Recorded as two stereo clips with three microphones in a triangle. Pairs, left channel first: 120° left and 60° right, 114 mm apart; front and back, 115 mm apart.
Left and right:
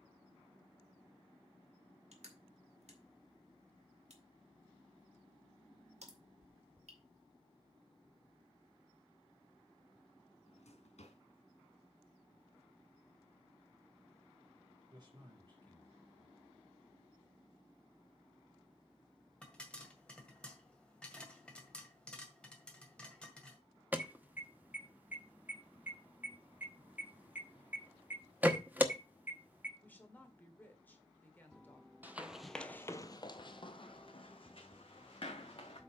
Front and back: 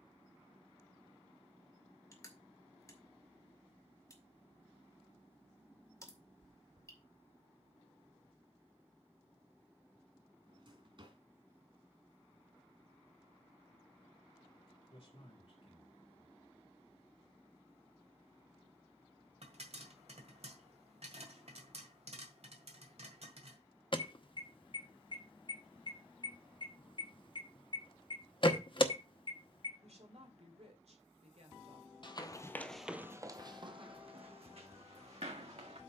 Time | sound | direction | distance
2.1 | crushing | 60° right | 2 m
6.4 | chewing | 135° right | 2 m
10.5 | a drawer | 135° left | 2.5 m
14.9 | a man speaking | 15° right | 2 m
19.4 | a pop | 160° right | 1.8 m
23.9 | an alarm | 10° left | 0.9 m
29.8 | a woman speaking | 165° right | 1.8 m
32.0 | running footsteps | 5° left | 0.9 m